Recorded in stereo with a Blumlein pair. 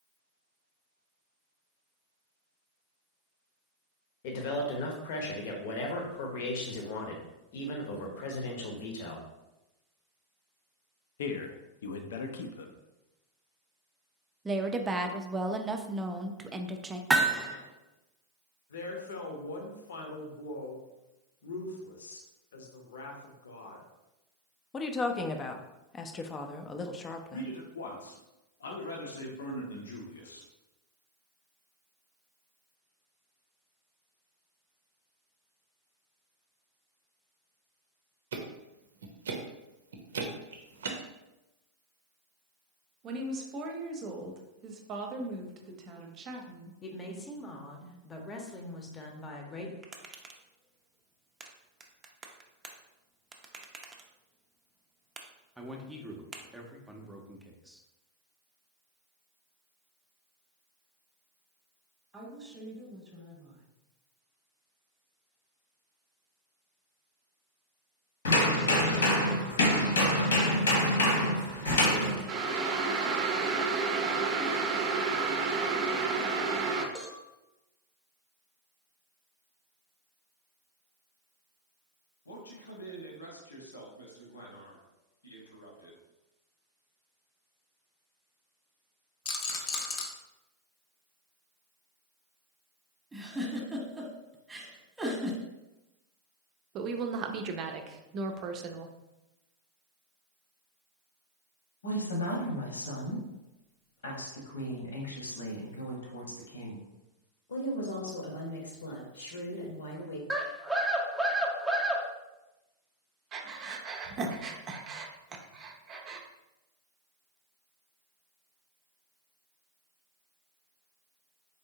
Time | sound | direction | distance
4.2 | a man speaking | 50° left | 0.9 m
11.2 | a man speaking | 60° left | 0.5 m
14.4 | a woman speaking | 15° right | 0.5 m
17.1 | hammering | 5° right | 1.2 m
18.7 | a woman speaking | 60° left | 0.9 m
24.7 | a woman speaking | 20° left | 0.5 m
27.3 | a man speaking | 65° left | 0.8 m
38.3 | ticking | 65° right | 0.6 m
43.0 | a woman speaking | 35° right | 0.8 m
46.8 | a woman speaking | 20° left | 0.9 m
49.8 | tapping | 15° right | 0.6 m
55.6 | a man speaking | 5° right | 0.7 m
62.1 | a woman speaking | straight ahead | 1.2 m
68.2 | hammering | 65° left | 1.2 m
72.3 | boiling | 35° right | 0.6 m
77.0 | a cowbell | 10° left | 0.9 m
82.2 | a man speaking | 70° left | 1.3 m
89.2 | a rattle | 45° left | 0.8 m
93.1 | a giggle | 10° right | 1.2 m
96.8 | a woman speaking | 40° right | 0.6 m
101.8 | a woman speaking | 70° left | 1.2 m
107.5 | a woman speaking | 65° left | 1.0 m
110.3 | a scream | 5° left | 0.7 m
113.3 | breathing | 30° right | 0.6 m